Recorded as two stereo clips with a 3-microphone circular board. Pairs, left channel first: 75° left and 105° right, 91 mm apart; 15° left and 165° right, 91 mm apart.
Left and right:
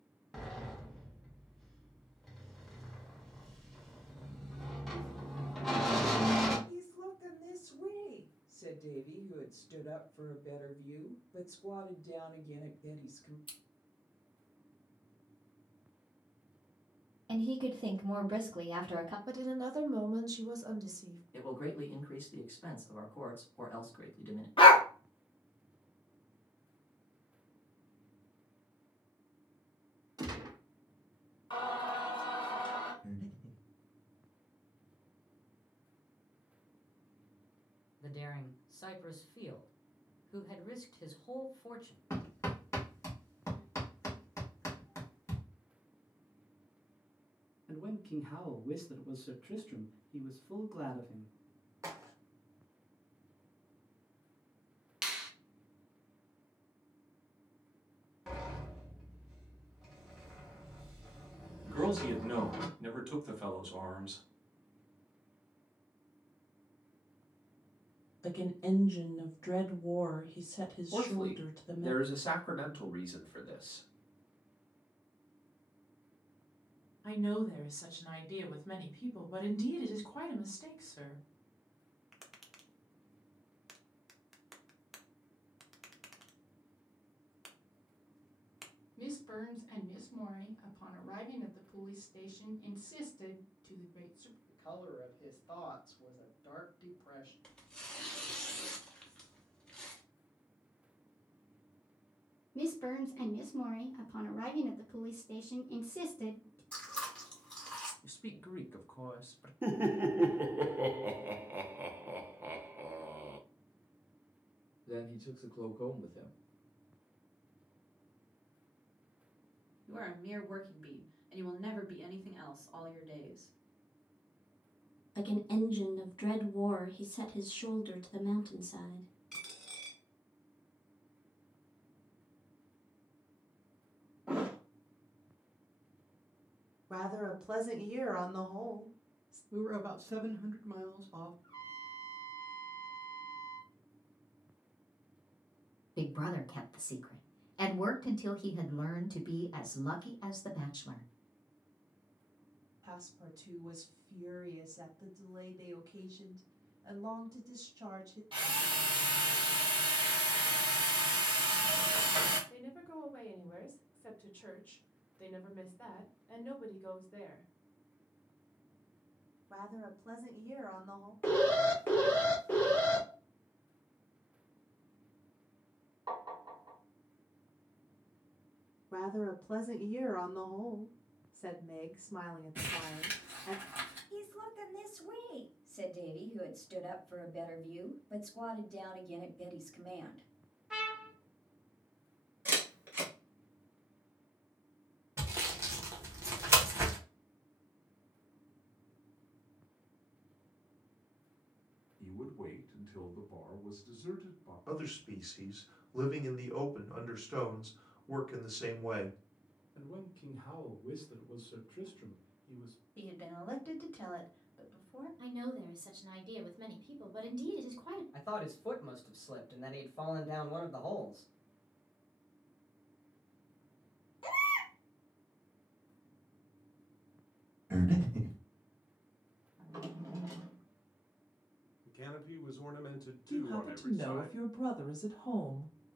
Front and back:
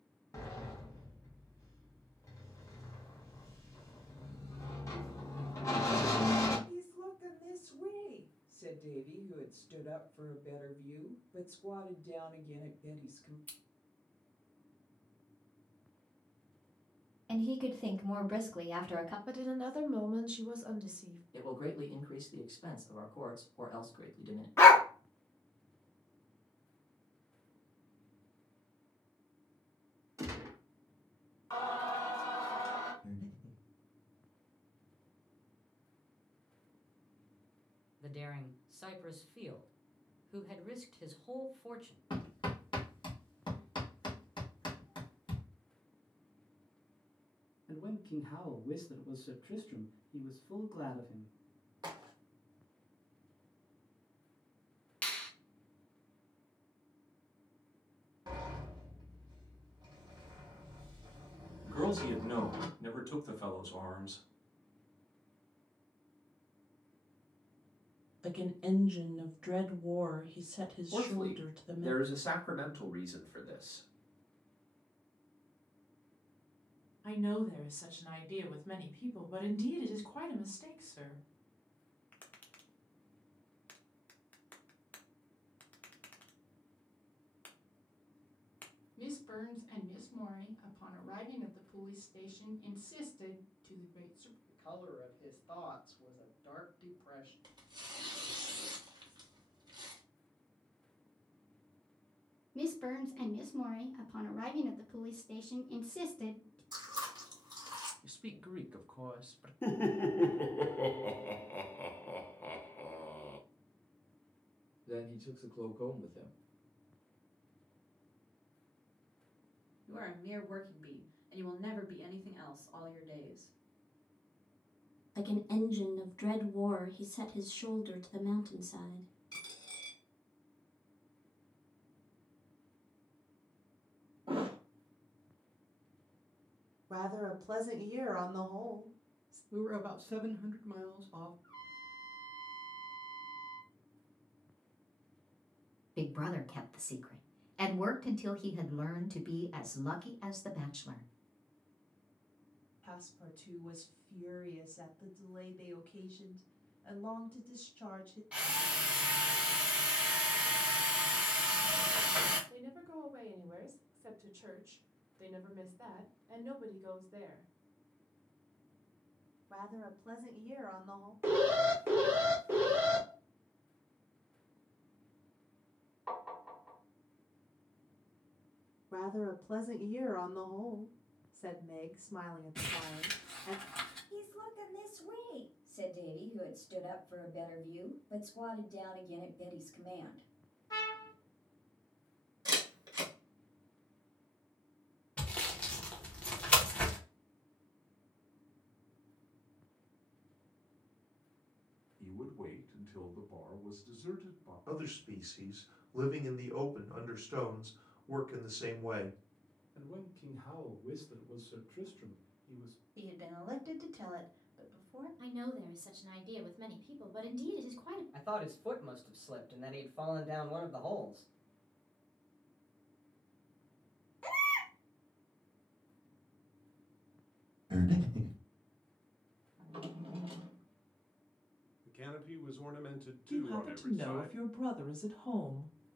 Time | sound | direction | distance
0.3 | a sliding door | 10° right | 0.7 m
6.7 | a woman speaking | 65° left | 0.9 m
13.5 | scissors | 85° left | 0.7 m
17.3 | a woman speaking | 90° right | 0.6 m
19.3 | a woman speaking | 95° right | 0.6 m
21.3 | a man speaking | 10° left | 1.4 m
24.6 | a dog barking | 75° left | 0.6 m
30.2 | a gunshot | 125° right | 0.6 m
31.5 | singing | 60° left | 1.4 m
33.0 | breathing | 20° right | 1.3 m
38.0 | a man speaking | 110° left | 0.7 m
42.1 | hammering | 25° left | 1.1 m
47.7 | a man speaking | 15° right | 1.6 m
51.8 | a crack | 155° right | 0.8 m
55.0 | a finger snap | 35° right | 0.6 m
58.3 | a sliding door | 165° left | 0.9 m
61.6 | a man speaking | 25° right | 1.3 m
68.2 | a woman speaking | 115° left | 0.9 m
70.9 | a man speaking | 65° left | 1.4 m
77.0 | a woman speaking | 60° left | 1.1 m
82.1 | tapping | 20° right | 0.5 m
89.0 | a woman speaking | 40° left | 1.1 m
94.5 | a woman speaking | 40° left | 1.2 m
97.4 | tearing paper | 155° left | 0.6 m
102.5 | a woman speaking | 80° left | 0.6 m
106.7 | chewing | 150° left | 1.0 m
108.0 | a woman speaking | 125° left | 0.5 m
109.6 | laughter | 45° right | 0.5 m
114.9 | a man speaking | 85° left | 0.9 m
119.9 | a woman speaking | 20° right | 1.4 m
125.2 | a woman speaking | 60° left | 1.5 m
129.3 | a dropped coin | 20° right | 1.4 m
134.3 | a thud | 175° left | 0.6 m
136.9 | a woman speaking | 175° left | 0.9 m
139.5 | a man speaking | 125° right | 0.6 m
141.4 | a trumpet | 45° left | 1.0 m
146.0 | a woman speaking | 95° left | 0.9 m
152.8 | a woman speaking | 55° right | 0.9 m
158.3 | a drill | 90° right | 0.9 m
162.5 | a woman speaking | 140° left | 0.9 m
169.5 | a woman speaking | 110° right | 0.8 m
171.2 | an alarm | 135° left | 0.8 m
176.1 | tapping | 80° right | 0.8 m
178.9 | a woman speaking | 35° left | 0.6 m
182.6 | crumpling | 65° right | 0.9 m
184.1 | a woman speaking | 10° right | 1.5 m
190.7 | a trumpet | 25° right | 0.5 m
192.4 | a camera shutter | 165° right | 1.0 m
195.2 | sawing | 55° right | 0.7 m
202.0 | a man speaking | 75° left | 1.4 m
204.7 | a man speaking | 165° left | 1.0 m
209.8 | a man speaking | 60° left | 1.2 m
213.0 | a woman speaking | 140° left | 0.9 m
215.2 | a woman speaking | 135° right | 0.8 m
218.1 | a man speaking | 125° left | 0.9 m
224.2 | a baby crying | 90° left | 0.7 m
227.7 | breathing | 170° right | 0.7 m
229.6 | a drawer | 160° right | 0.8 m
231.8 | a man speaking | 85° left | 0.7 m
233.3 | a woman speaking | 90° left | 1.1 m